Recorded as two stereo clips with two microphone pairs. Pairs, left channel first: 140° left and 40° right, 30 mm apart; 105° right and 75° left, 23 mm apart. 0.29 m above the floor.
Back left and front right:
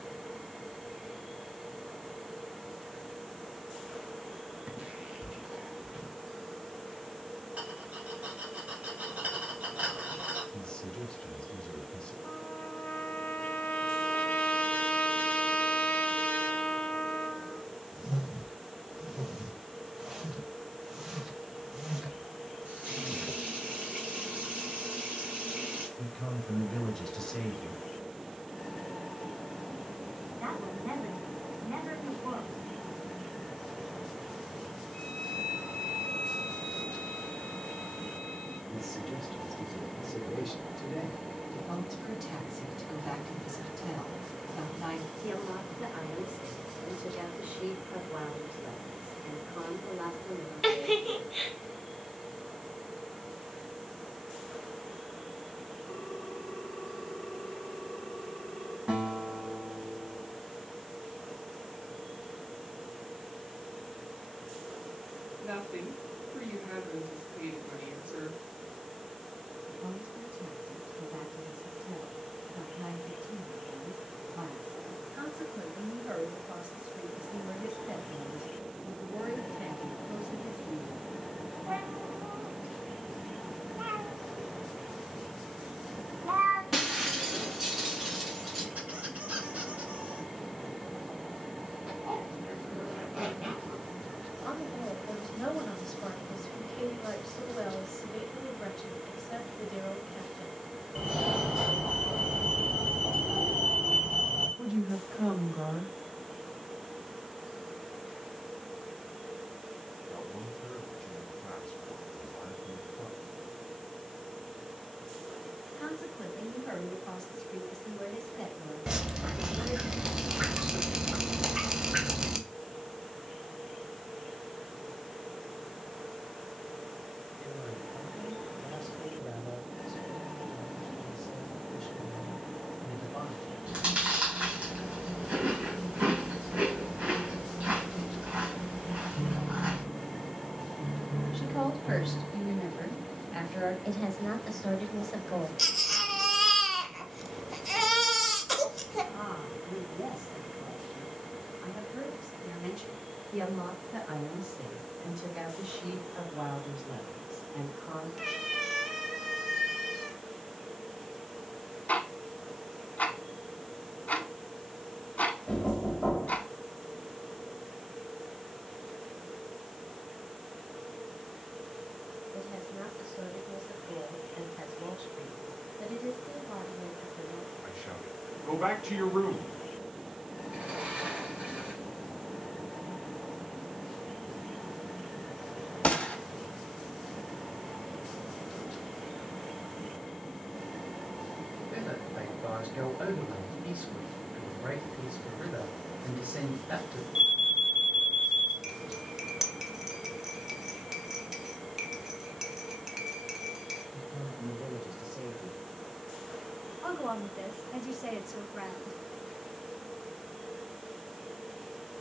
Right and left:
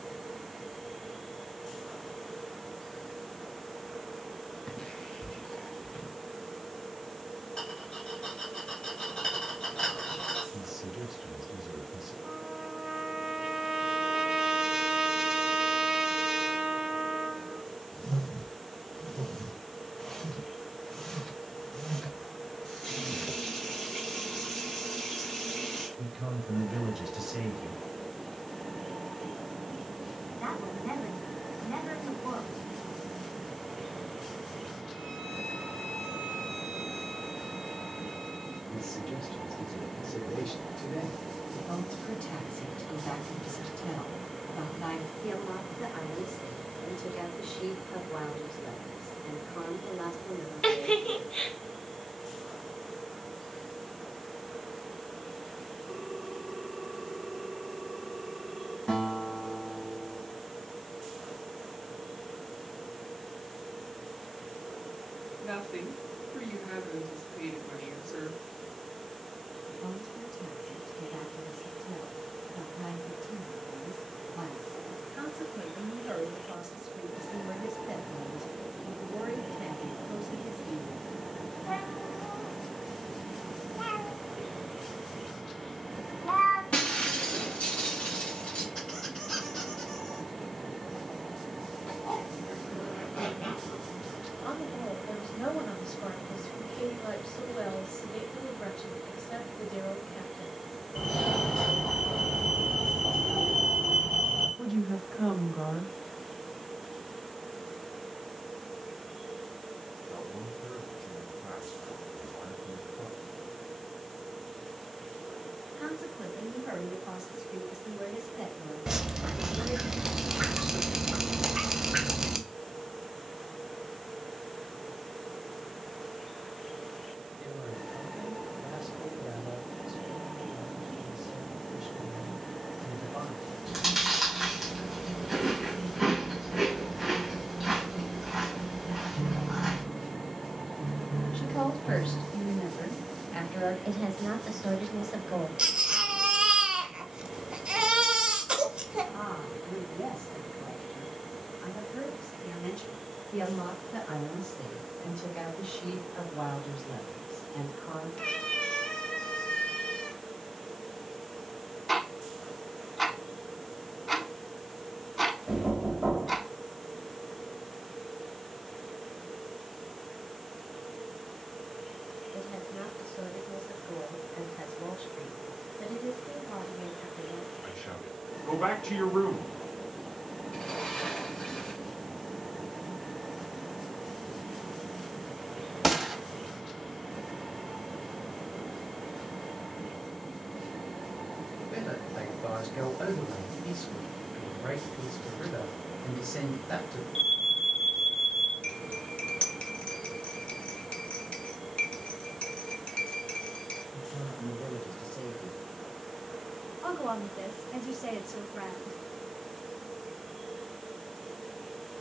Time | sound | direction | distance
4.7 | footsteps | 55° right | 0.6 m
7.6 | a rattle | 60° right | 1.9 m
10.5 | a man speaking | 140° left | 1.0 m
12.2 | a trumpet | 135° left | 0.7 m
17.9 | a whoosh | 85° right | 0.9 m
22.6 | a running tap | 50° right | 2.5 m
26.0 | a man speaking | 110° left | 1.1 m
30.4 | a woman speaking | 50° right | 3 m
34.9 | a violin | 65° right | 2.0 m
38.7 | a man speaking | 125° right | 1.7 m
41.5 | a woman speaking | 115° right | 2.5 m
45.2 | a woman speaking | 55° right | 2.5 m
50.6 | a giggle | 125° right | 0.8 m
55.9 | a ringtone | 155° left | 0.9 m
58.9 | a guitar | 75° right | 1.9 m
65.4 | a woman speaking | 45° right | 2.5 m
69.7 | a woman speaking | 30° right | 1.9 m
75.1 | a woman speaking | straight ahead | 1.5 m
81.7 | a cat meowing | 40° right | 0.7 m
86.7 | breaking glass | 115° right | 2 m
88.8 | a squeak | 50° right | 3 m
91.9 | a zipper | 85° right | 1.6 m
94.4 | a woman speaking | 145° right | 1.2 m
101.0 | a fire alarm | 95° right | 2.5 m
104.6 | a woman speaking | 40° right | 0.9 m
110.1 | a man speaking | 175° right | 1.6 m
115.8 | a woman speaking | 95° left | 1.6 m
118.9 | dripping | 15° left | 0.6 m
127.4 | a man speaking | 75° left | 1.5 m
133.7 | chewing | 15° right | 2 m
139.2 | a piano | 30° right | 0.8 m
141.3 | a woman speaking | 120° right | 1.4 m
143.8 | a woman speaking | 95° left | 0.9 m
145.6 | a baby crying | 55° left | 0.8 m
149.1 | a woman speaking | 100° right | 2 m
153.3 | a woman speaking | 105° right | 1.8 m
158.2 | a cat meowing | 115° right | 0.9 m
161.9 | ticking | 165° left | 0.7 m
165.5 | knocking | 130° left | 1.0 m
172.3 | a woman speaking | 85° right | 1.9 m
177.6 | a man speaking | 90° right | 1.7 m
180.4 | a sliding door | 65° right | 2.5 m
185.8 | a gunshot | 160° left | 1.1 m
191.7 | a man speaking | 70° right | 3.5 m
197.2 | an alarm | 35° right | 0.8 m
198.6 | cutlery clinking | 110° right | 0.9 m
203.9 | a man speaking | 105° right | 2.0 m
206.8 | a woman speaking | 115° right | 1.1 m